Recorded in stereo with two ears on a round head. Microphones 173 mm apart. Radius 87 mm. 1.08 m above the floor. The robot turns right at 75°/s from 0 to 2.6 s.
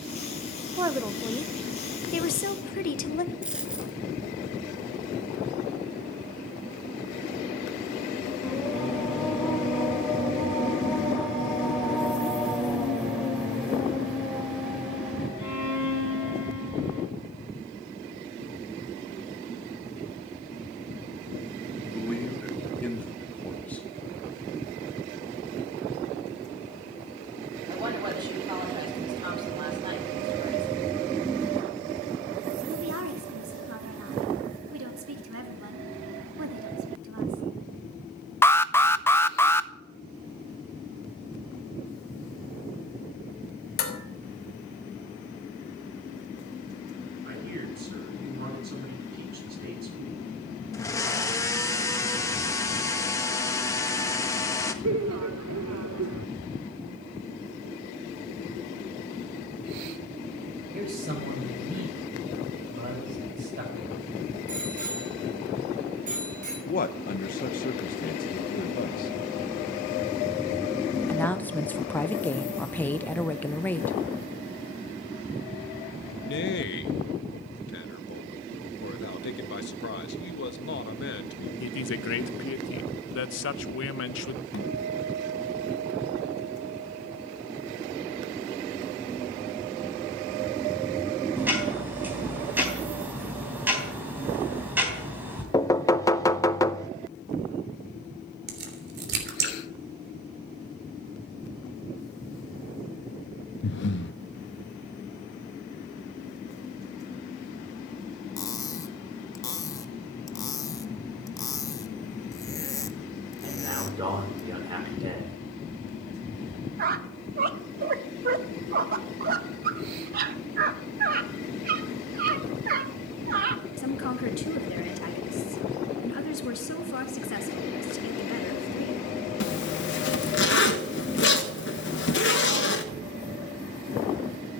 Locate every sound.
0.8 s a woman speaking: 35° right, 0.7 m; by 3.3 s 105° left, 0.7 m
3.4 s a dropped coin: 5° right (ahead or behind), 2 m
8.4 s singing: 5° right (ahead or behind), 3 m
15.4 s a violin: 15° right (ahead or behind), 9 m
21.8 s a man speaking: 10° left (ahead or behind), 2.5 m
27.7 s a woman speaking: 25° right (ahead or behind), 6 m
32.7 s a woman speaking: 80° right, 2.5 m
38.4 s an alarm: 10° left (ahead or behind), 0.5 m
43.8 s dishes clattering: 45° left (ahead or behind), 3 m
47.2 s a man speaking: 50° right (ahead or behind), 9.5 m
50.7 s a blender: 15° left (ahead or behind), 1.4 m
54.8 s laughter: 85° right, 0.5 m
60.7 s a man speaking: 45° right (ahead or behind), 4 m
64.5 s a bicycle bell: 40° right (ahead or behind), 8 m
66.7 s a man speaking: 45° left (ahead or behind), 0.6 m
71.1 s a woman speaking: 10° left (ahead or behind), 0.8 m
76.2 s a man speaking: 55° left (ahead or behind), 1.1 m
81.6 s a woman speaking: 65° left (ahead or behind), 0.7 m
84.5 s a guitar: 70° left (ahead or behind), 1.2 m
91.4 s ticking: 10° right (ahead or behind), 3.5 m
95.5 s knocking: 15° left (ahead or behind), 0.6 m
98.5 s a crack: 50° right (ahead or behind), 3 m
103.6 s breathing: 60° left (ahead or behind), 0.6 m
108.4 s cutlery clinking: 15° left (ahead or behind), 0.6 m
113.4 s a man speaking: 20° right (ahead or behind), 4 m
116.8 s a squeak: 45° right (ahead or behind), 0.7 m
123.8 s a woman speaking: 75° left (ahead or behind), 2 m
129.4 s a zipper: 60° left (ahead or behind), 1.3 m